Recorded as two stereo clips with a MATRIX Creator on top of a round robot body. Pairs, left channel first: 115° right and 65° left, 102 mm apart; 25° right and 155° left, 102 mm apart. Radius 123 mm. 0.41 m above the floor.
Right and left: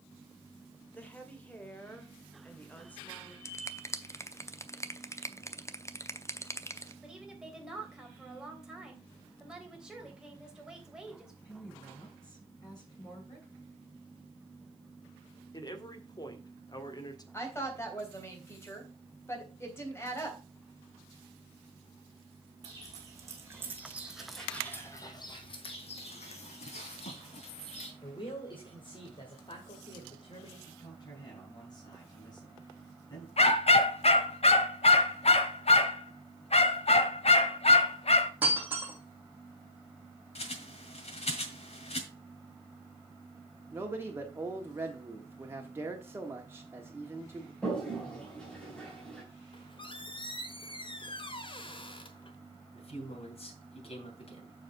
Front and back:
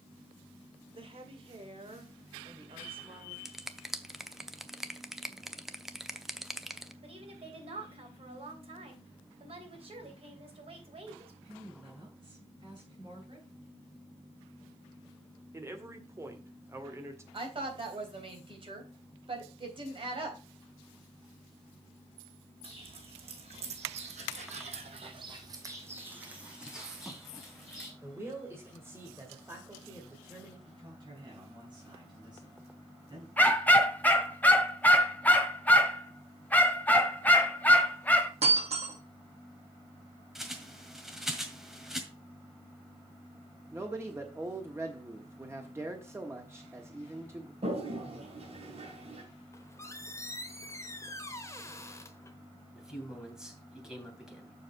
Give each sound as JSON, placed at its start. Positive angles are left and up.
{"t": 0.9, "sound": "a woman speaking", "azimuth_deg": 175, "distance_m": 2.0}
{"t": 3.5, "sound": "a finger snap", "azimuth_deg": -120, "distance_m": 1.0}
{"t": 7.0, "sound": "a woman speaking", "azimuth_deg": 150, "distance_m": 3.0}
{"t": 11.4, "sound": "a woman speaking", "azimuth_deg": -165, "distance_m": 5.5}
{"t": 15.5, "sound": "a man speaking", "azimuth_deg": -150, "distance_m": 1.9}
{"t": 17.3, "sound": "a woman speaking", "azimuth_deg": -175, "distance_m": 3.5}
{"t": 22.6, "sound": "footsteps", "azimuth_deg": 125, "distance_m": 2.5}
{"t": 28.0, "sound": "a man speaking", "azimuth_deg": -140, "distance_m": 2.5}
{"t": 30.6, "sound": "a man speaking", "azimuth_deg": -160, "distance_m": 4.5}
{"t": 33.4, "sound": "a dog barking", "azimuth_deg": -100, "distance_m": 1.2}
{"t": 38.4, "sound": "breaking glass", "azimuth_deg": 140, "distance_m": 3.5}
{"t": 40.4, "sound": "a bird", "azimuth_deg": -115, "distance_m": 1.8}
{"t": 43.7, "sound": "a man speaking", "azimuth_deg": 115, "distance_m": 1.5}
{"t": 47.6, "sound": "a toilet flushing", "azimuth_deg": 165, "distance_m": 3.5}
{"t": 49.5, "sound": "a squeak", "azimuth_deg": -85, "distance_m": 1.2}
{"t": 52.7, "sound": "a man speaking", "azimuth_deg": -120, "distance_m": 3.0}